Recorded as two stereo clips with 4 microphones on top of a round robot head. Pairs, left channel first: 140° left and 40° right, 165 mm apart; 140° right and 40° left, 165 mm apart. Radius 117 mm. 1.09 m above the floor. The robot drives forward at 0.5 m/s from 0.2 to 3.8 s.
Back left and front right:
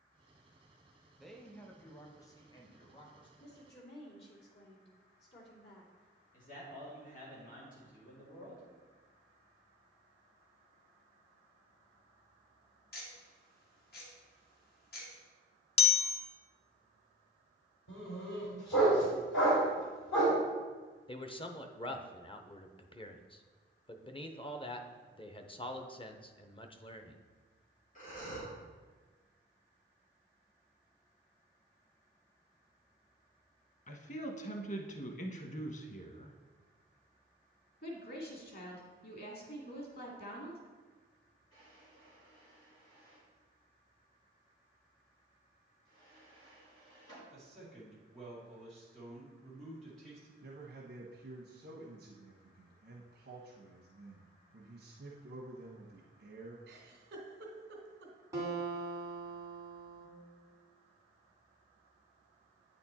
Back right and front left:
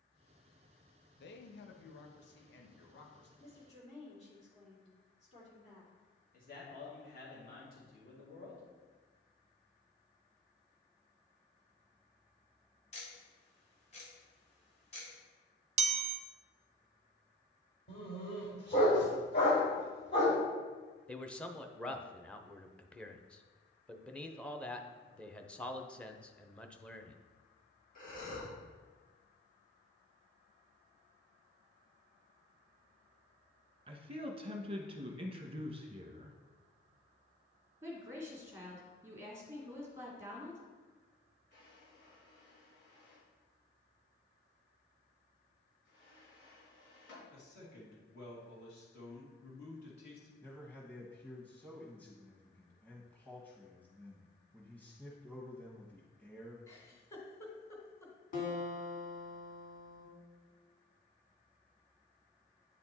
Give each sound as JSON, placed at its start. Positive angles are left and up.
{"t": 1.2, "sound": "a man speaking", "azimuth_deg": -125, "distance_m": 0.9}
{"t": 3.4, "sound": "a woman speaking", "azimuth_deg": 165, "distance_m": 2.5}
{"t": 6.3, "sound": "a man speaking", "azimuth_deg": -175, "distance_m": 3.0}
{"t": 12.9, "sound": "ticking", "azimuth_deg": 170, "distance_m": 2.0}
{"t": 15.8, "sound": "a chime", "azimuth_deg": 90, "distance_m": 0.5}
{"t": 17.9, "sound": "a dog barking", "azimuth_deg": 165, "distance_m": 3.0}
{"t": 21.1, "sound": "a man speaking", "azimuth_deg": 140, "distance_m": 0.8}
{"t": 27.9, "sound": "breathing", "azimuth_deg": -175, "distance_m": 3.0}
{"t": 33.9, "sound": "a man speaking", "azimuth_deg": 95, "distance_m": 1.0}
{"t": 37.8, "sound": "a woman speaking", "azimuth_deg": 115, "distance_m": 1.9}
{"t": 41.5, "sound": "a drawer", "azimuth_deg": -150, "distance_m": 3.5}
{"t": 47.3, "sound": "a man speaking", "azimuth_deg": -130, "distance_m": 2.0}
{"t": 50.4, "sound": "a man speaking", "azimuth_deg": -60, "distance_m": 1.2}
{"t": 56.7, "sound": "a giggle", "azimuth_deg": -70, "distance_m": 1.7}
{"t": 58.3, "sound": "a guitar", "azimuth_deg": -110, "distance_m": 2.5}